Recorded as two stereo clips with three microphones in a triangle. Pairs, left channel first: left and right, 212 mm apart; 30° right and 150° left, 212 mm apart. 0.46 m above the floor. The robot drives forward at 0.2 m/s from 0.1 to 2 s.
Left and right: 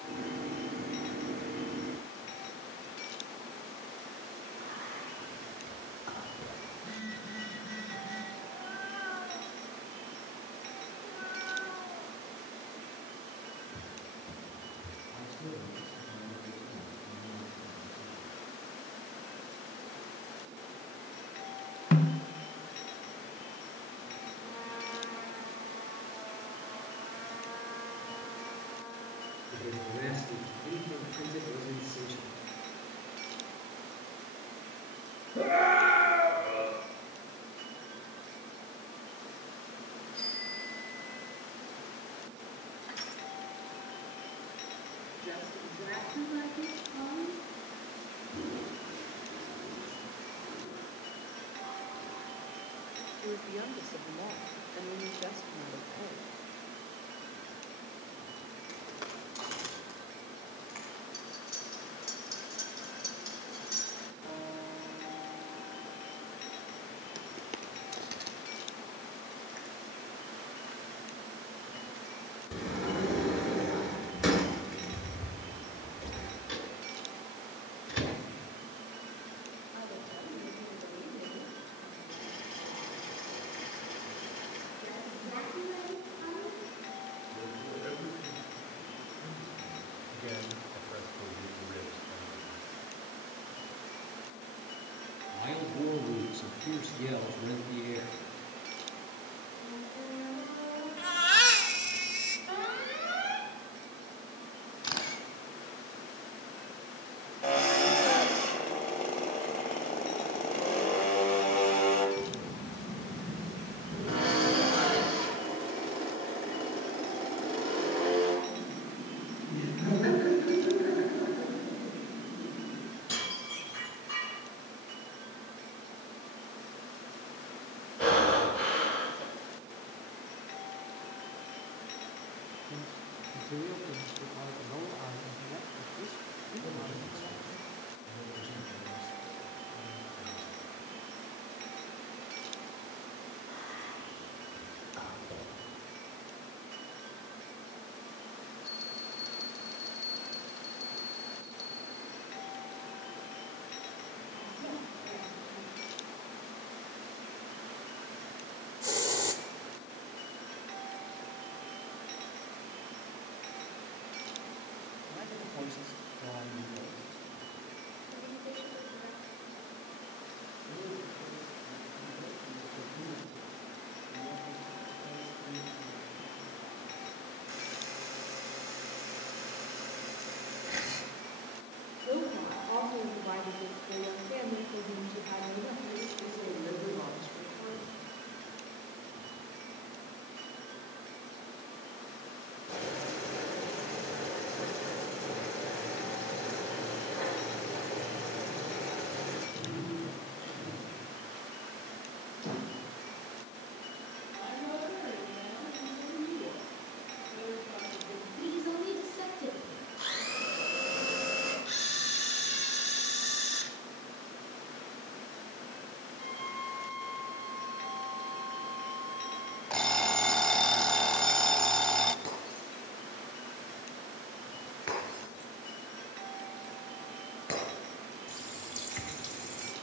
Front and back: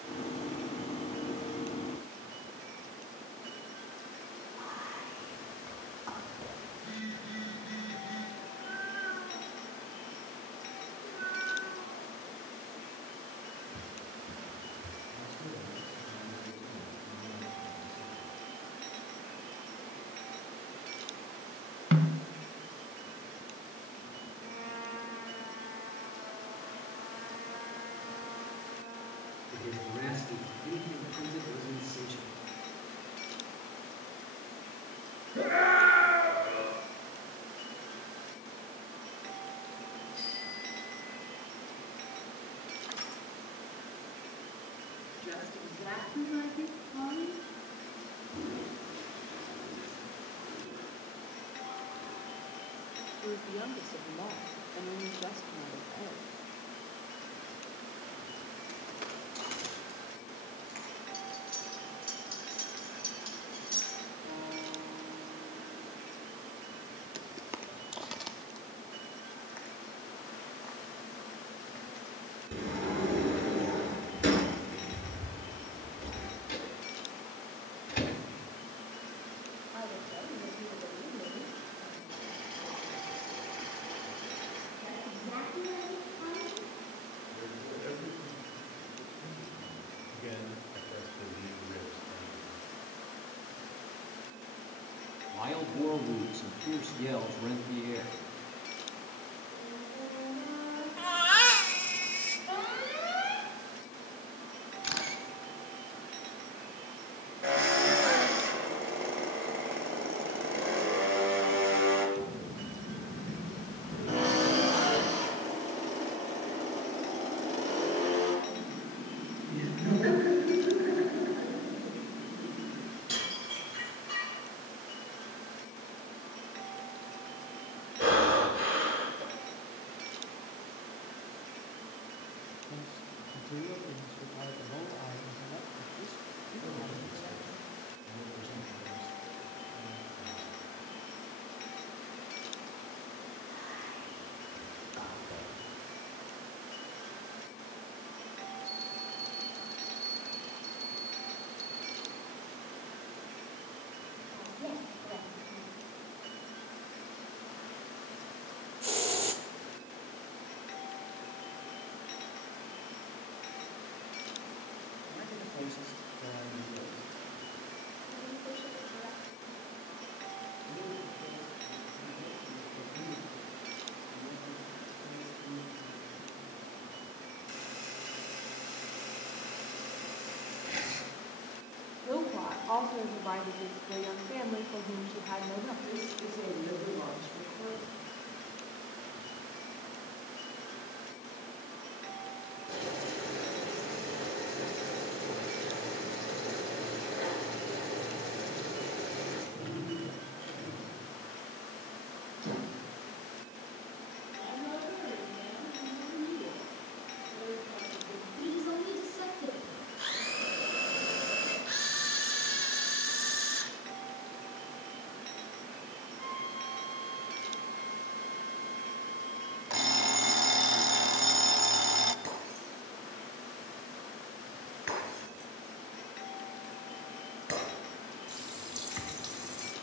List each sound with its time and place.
4.6 s whispering: 135° right, 4.5 m
6.8 s a phone buzzing: 165° left, 7.5 m
8.3 s a cat meowing: 60° right, 2.0 m
13.8 s a cupboard door: 175° left, 0.9 m
15.1 s a man speaking: 175° right, 9 m
21.9 s a snare drum: 140° left, 0.9 m
24.4 s a trumpet: 175° left, 9 m
29.5 s a man speaking: 115° right, 5.5 m
35.4 s a scream: 150° left, 8 m
40.1 s a bicycle bell: 175° left, 7.5 m
42.9 s crushing: 145° right, 3.5 m
45.2 s a woman speaking: 120° right, 5.5 m
48.2 s a toilet flushing: 160° left, 9 m
53.2 s a woman speaking: 85° right, 1.0 m
58.7 s footsteps: 160° right, 5.5 m; by 61.0 s 175° right, 5 m
61.1 s cutlery clinking: 165° right, 3.5 m
64.2 s a guitar: 175° left, 9 m
67.2 s footsteps: 150° right, 0.6 m; by 72.1 s 105° right, 3.5 m
72.5 s a sliding door: straight behind, 2.5 m
76.5 s a microwave: 75° right, 2.5 m
79.7 s a woman speaking: 135° right, 2.5 m
82.1 s boiling: 140° right, 5 m
84.8 s a woman speaking: 145° right, 5.5 m
87.3 s a man speaking: 175° left, 4.5 m
90.1 s a man speaking: 70° right, 2.5 m
95.3 s a man speaking: 130° right, 3 m
99.5 s a flute: 170° left, 8.5 m
101.0 s a baby crying: 110° right, 1.3 m
102.5 s an alarm: 100° right, 4.5 m
104.8 s a camera shutter: 155° left, 3 m
107.4 s a drill: 140° left, 2.5 m
112.2 s breathing: 165° left, 6 m
114.1 s a drill: 155° right, 3.5 m
118.5 s laughter: 160° left, 8 m
123.1 s dishes clattering: 170° left, 9 m
128.0 s breathing: 175° left, 3.5 m
132.7 s a man speaking: 25° right, 1.1 m
136.6 s a man speaking: 175° right, 5.5 m
143.5 s whispering: straight behind, 7 m
148.6 s a bell: 40° right, 1.5 m
154.3 s a woman speaking: 140° right, 3 m
158.8 s a hiss: 155° right, 1.3 m
165.1 s a man speaking: 55° right, 2 m
168.1 s a woman speaking: 115° right, 2 m
170.7 s a man speaking: 165° left, 9.5 m
177.5 s a buzzer: 160° right, 3 m
182.1 s a woman speaking: 120° right, 1.9 m
185.8 s a woman speaking: 155° right, 4 m
192.7 s boiling: 175° left, 8.5 m
199.6 s dripping: 170° left, 7 m
202.4 s a door slam: 155° left, 7.5 m
204.3 s a woman speaking: 155° left, 8 m
208.4 s a woman speaking: 155° left, 4.5 m
210.0 s a blender: 165° left, 7 m
211.7 s a camera shutter: 145° left, 1.4 m
216.2 s a flute: 150° left, 8 m
219.7 s an alarm clock: 175° left, 0.7 m
222.2 s breaking glass: 160° left, 4.5 m
228.3 s a running tap: 140° right, 2.5 m